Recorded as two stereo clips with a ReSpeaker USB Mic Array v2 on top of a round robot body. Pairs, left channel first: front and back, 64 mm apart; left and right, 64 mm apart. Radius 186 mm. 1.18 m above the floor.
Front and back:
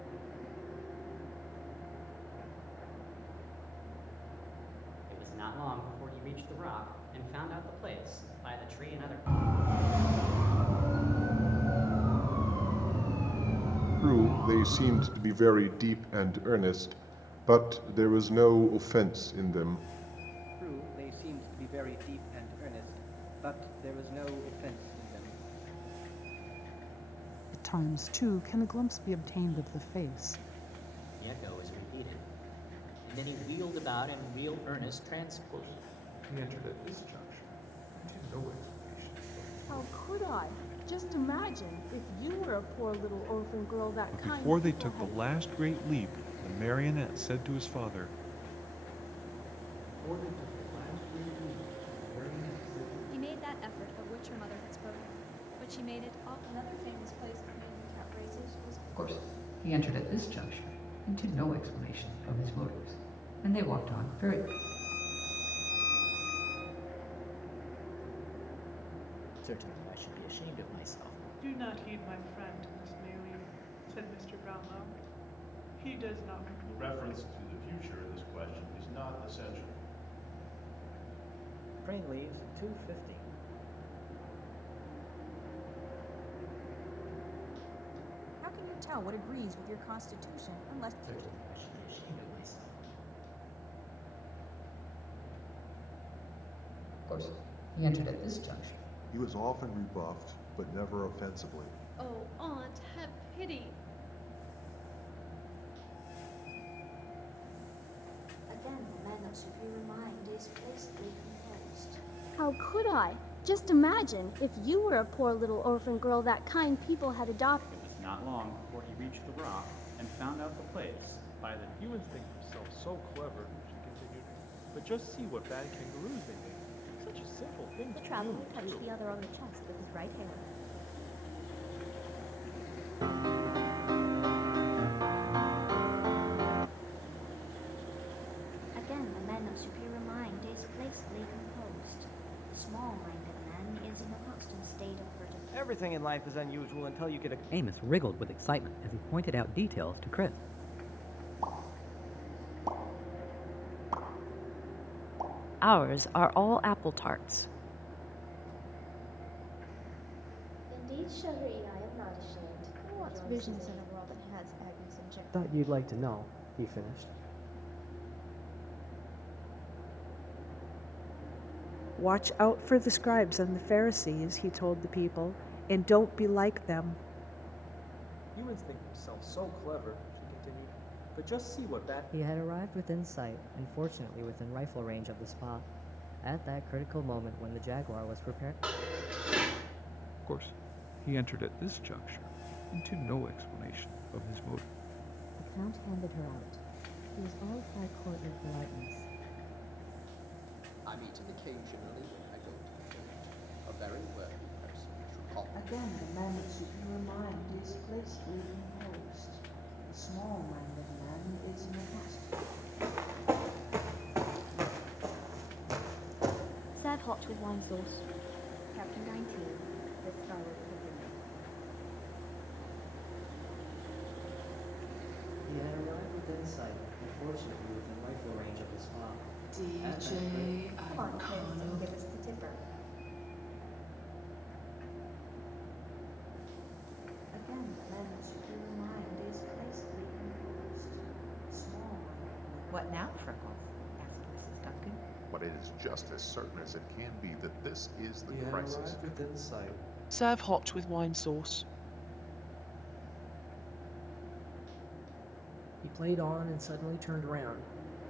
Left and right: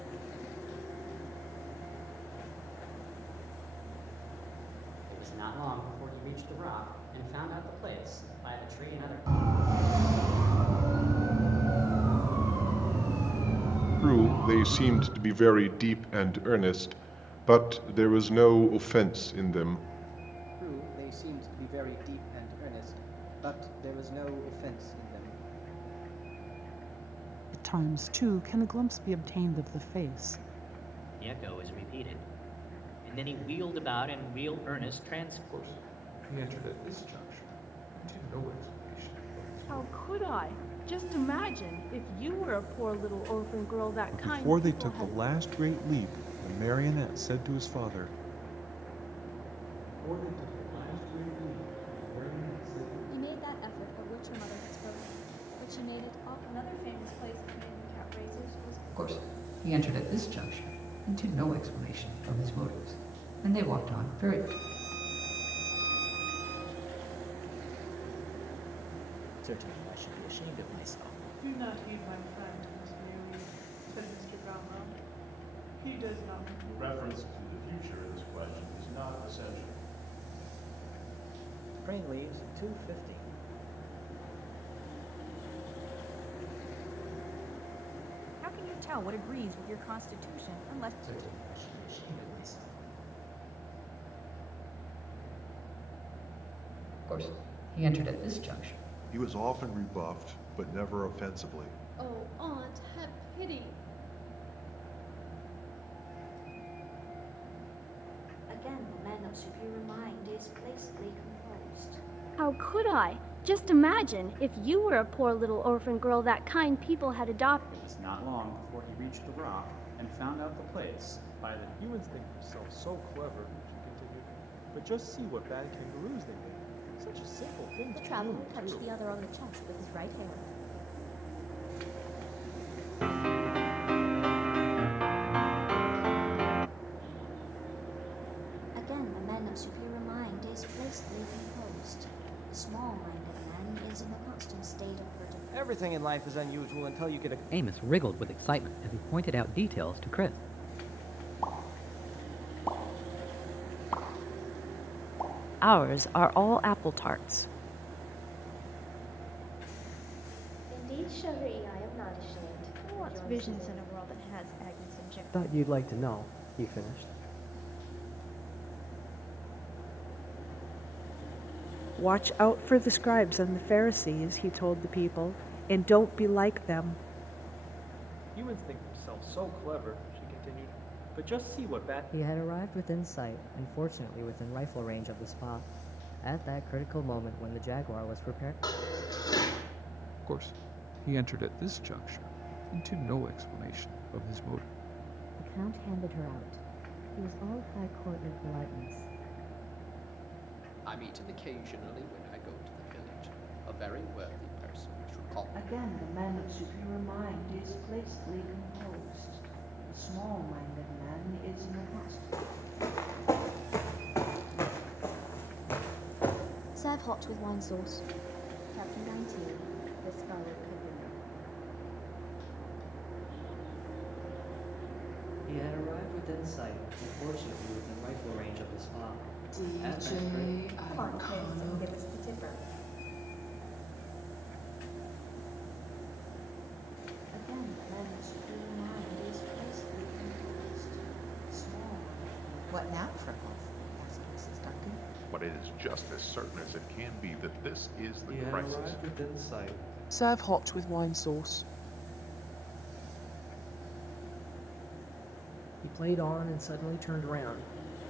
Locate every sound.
5.1 s a man speaking: 125° right, 4 m; by 9.2 s 105° right, 6.5 m
9.3 s a siren: 120° right, 9 m; by 15.0 s 150° right, 15 m
14.0 s a man speaking: 170° left, 1.7 m
20.6 s a man speaking: 115° right, 3 m
27.5 s a woman speaking: 45° right, 0.6 m
31.2 s a man speaking: 20° left, 2.5 m
35.5 s a man speaking: 135° right, 5 m
39.7 s a woman speaking: 20° left, 1.6 m
44.1 s a man speaking: 105° right, 1.0 m
49.7 s a man speaking: 105° right, 5 m
53.1 s a woman speaking: 90° left, 2 m
56.5 s a woman speaking: 150° left, 6.5 m
59.0 s a man speaking: 65° right, 8 m
64.5 s a violin: 110° right, 9.5 m
69.4 s a man speaking: 50° right, 2.5 m
71.4 s a woman speaking: 95° right, 5.5 m
76.7 s a man speaking: 85° right, 8.5 m
81.8 s a man speaking: 130° right, 2.5 m
88.4 s a woman speaking: 150° right, 1.5 m
91.0 s a man speaking: 130° right, 7 m
97.1 s a man speaking: 20° right, 6.5 m
99.1 s a man speaking: 5° right, 2.5 m
102.0 s a woman speaking: 95° right, 3.5 m
108.5 s a woman speaking: 155° right, 4.5 m
112.4 s a woman speaking: 20° right, 0.6 m
117.7 s a man speaking: 120° right, 3.5 m
121.8 s a man speaking: 75° right, 1.6 m
128.0 s a woman speaking: 130° right, 1.9 m
133.0 s a piano: 170° right, 0.6 m
138.8 s a woman speaking: 115° right, 3 m
145.5 s a man speaking: 55° right, 0.9 m
147.5 s a man speaking: 40° left, 0.7 m
151.4 s a pop: 160° left, 3 m
155.6 s a woman speaking: 45° left, 0.6 m
160.7 s a woman speaking: 165° left, 6 m
162.8 s a woman speaking: 165° left, 1.7 m
165.3 s a man speaking: 150° left, 1.1 m
172.0 s a woman speaking: 40° left, 0.7 m
178.4 s a man speaking: 25° right, 3 m
182.1 s a man speaking: 135° left, 0.6 m
188.6 s dishes clattering: 105° left, 3 m
190.3 s a man speaking: 55° right, 0.5 m
195.4 s a woman speaking: 30° right, 0.8 m
200.8 s a man speaking: 175° right, 3 m
205.5 s a woman speaking: 30° right, 3.5 m
212.3 s footsteps: 130° left, 6 m; by 216.4 s 155° left, 4 m
216.8 s a woman speaking: 65° left, 0.7 m
218.7 s a woman speaking: 110° right, 3 m
225.5 s a man speaking: 170° right, 4 m
229.5 s a woman speaking: 130° left, 4 m
230.9 s a woman speaking: 140° left, 7.5 m
237.3 s a woman speaking: 130° right, 3.5 m
242.7 s a woman speaking: 115° right, 2.5 m
245.3 s a man speaking: 155° right, 1.7 m
248.3 s a man speaking: 155° right, 3.5 m
250.1 s a woman speaking: 80° left, 0.5 m
255.8 s a man speaking: 135° left, 1.5 m